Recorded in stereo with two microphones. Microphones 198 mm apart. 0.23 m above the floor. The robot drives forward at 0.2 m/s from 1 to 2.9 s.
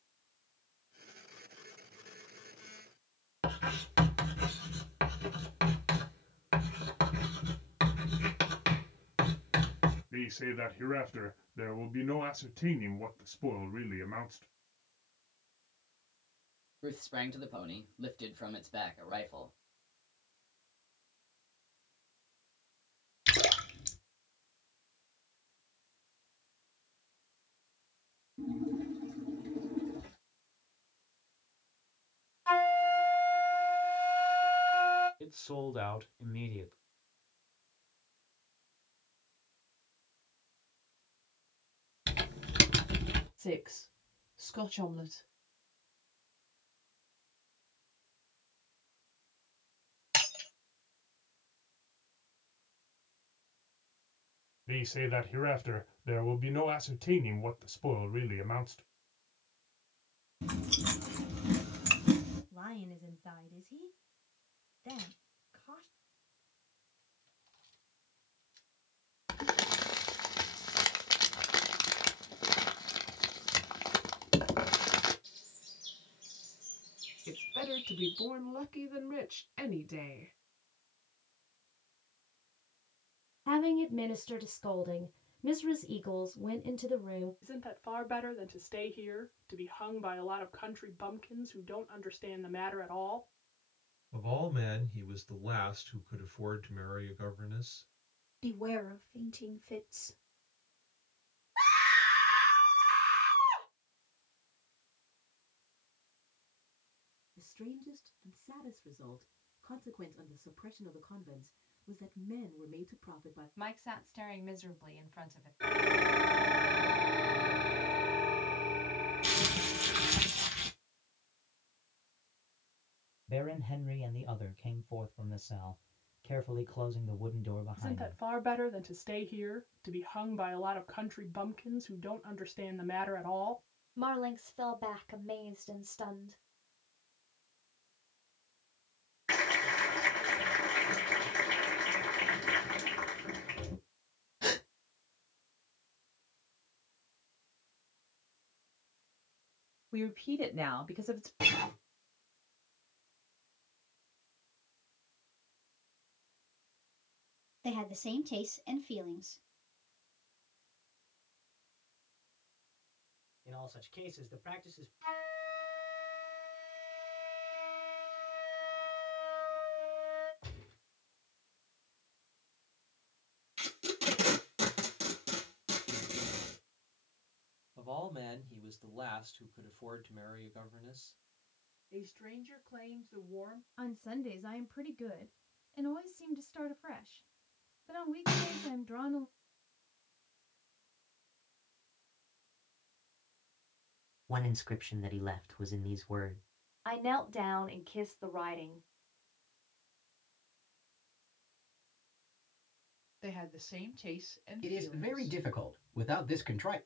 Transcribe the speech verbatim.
They say that hereafter there will be no ascertaining what the spoil really amounts to. Ruth sprang to the pony, lifted from its back a rifle. It sold out immediately. Six. Scotch omelette. They say that hereafter there will be no ascertaining what the spoil really amounts to. Ryan is inside, is he? Then, gosh. It's better to be born lucky than rich any day. Having administered a scolding, Missus Eagles went into the room. Isn't that far better than to stay here, to be hung by a lot of country bumpkins who don't understand the matter at all? Of all men, he was the last who could afford to marry a governess. Beware of fainting fits. The strangest and saddest result, consequent on the suppression of the convents, was that men were made to profit by... Mike sat staring miserably in front of it. Baron Henry and the other came forth from the cell, carefully closing the wooden door behind them. Isn't that far better than to stay here, to be hung by a lot of country bumpkins who don't understand the matter at all? Marlanx fell back, amazed and stunned. We repeat it now because of its... They had the same tastes and feelings. In all such cases, the practice is... Of all men, he was the last who could afford to marry a governess. A stranger claims the warmth. On Sundays, I am pretty good, and always seem to start afresh. But on weekdays, I am drawn a... One inscription that he left was in these words. I knelt down and kissed the writing. They had the same tastes and feelings. It is very difficult, without this contrite.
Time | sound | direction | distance
3.4 | writing | 60° right (ahead or behind) | 1.0 m
10.1 | a man speaking | 15° right (ahead or behind) | 1.4 m
16.8 | a man speaking | 20° right (ahead or behind) | 1.8 m
23.3 | a splash | 75° left (ahead or behind) | 0.6 m
28.4 | a splash | 60° right (ahead or behind) | 1.2 m
32.5 | a flute | 10° left (ahead or behind) | 0.6 m
35.2 | a man speaking | 5° left (ahead or behind) | 1.0 m
42.1 | typing on a keyboard | 65° right (ahead or behind) | 0.8 m
43.4 | a woman speaking | 35° right (ahead or behind) | 1.7 m
50.1 | breaking glass | 50° right (ahead or behind) | 1.5 m
54.7 | a man speaking | 30° left (ahead or behind) | 1.2 m
60.4 | chewing | 35° right (ahead or behind) | 1.4 m
62.5 | a woman speaking | 40° right (ahead or behind) | 1.7 m
64.9 | a camera shutter | 45° right (ahead or behind) | 1.8 m
69.3 | crumpling | 20° left (ahead or behind) | 0.5 m
75.2 | a bird | 70° right (ahead or behind) | 1.5 m
77.3 | a woman speaking | 40° right (ahead or behind) | 1.9 m
83.5 | a woman speaking | 25° left (ahead or behind) | 1.7 m
87.4 | a woman speaking | 10° left (ahead or behind) | 1.0 m
94.1 | a man speaking | 55° right (ahead or behind) | 2.5 m
98.4 | a woman speaking | 15° left (ahead or behind) | 1.0 m
101.6 | a scream | 55° right (ahead or behind) | 2 m
107.4 | a woman speaking | 50° right (ahead or behind) | 2.5 m
113.6 | a woman speaking | 5° left (ahead or behind) | 1.6 m
115.6 | dishes clattering | 65° right (ahead or behind) | 2 m
119.2 | crumpling | 35° right (ahead or behind) | 1.1 m
123.3 | a man speaking | 30° left (ahead or behind) | 1.1 m
127.8 | a woman speaking | 15° right (ahead or behind) | 1.1 m
134.0 | a woman speaking | 30° right (ahead or behind) | 1.1 m
139.3 | a clap | 70° right (ahead or behind) | 2 m
144.4 | a gasp | 20° right (ahead or behind) | 1.9 m
149.9 | a woman speaking | 10° right (ahead or behind) | 1.0 m
151.4 | a guitar | 55° right (ahead or behind) | 1.5 m
157.6 | a woman speaking | 35° right (ahead or behind) | 1.5 m
163.4 | a man speaking | 55° right (ahead or behind) | 2.5 m
165.0 | a flute | 40° right (ahead or behind) | 1.8 m
170.4 | a gunshot | 75° right (ahead or behind) | 2 m
173.6 | tape being pulled | 30° right (ahead or behind) | 0.9 m
177.8 | a man speaking | 25° right (ahead or behind) | 1.3 m
181.9 | a woman speaking | 45° right (ahead or behind) | 2 m
183.8 | a woman speaking | 5° left (ahead or behind) | 1.1 m
188.3 | a snare drum | 15° right (ahead or behind) | 1.7 m
194.3 | a man speaking | 5° right (ahead or behind) | 1.3 m
196.8 | a woman speaking | 5° right (ahead or behind) | 1.2 m
203.2 | a woman speaking | 5° left (ahead or behind) | 1.4 m
204.6 | a man speaking | 5° left (ahead or behind) | 1.7 m